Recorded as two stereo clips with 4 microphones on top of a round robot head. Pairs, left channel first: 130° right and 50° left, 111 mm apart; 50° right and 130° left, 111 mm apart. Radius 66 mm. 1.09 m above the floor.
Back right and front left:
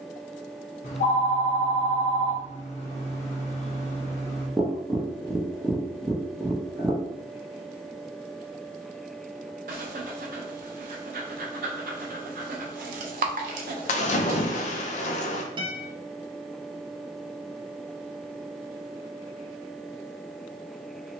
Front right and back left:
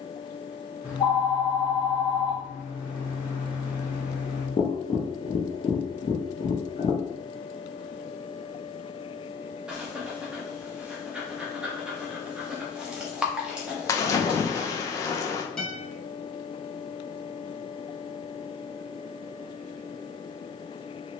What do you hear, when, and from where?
0.8 s a phone ringing: 155° right, 0.8 m
4.6 s tapping: 25° right, 0.5 m
9.7 s breathing: 45° left, 0.5 m
13.9 s a splash: 115° right, 0.5 m
15.6 s a guitar: 35° left, 1.0 m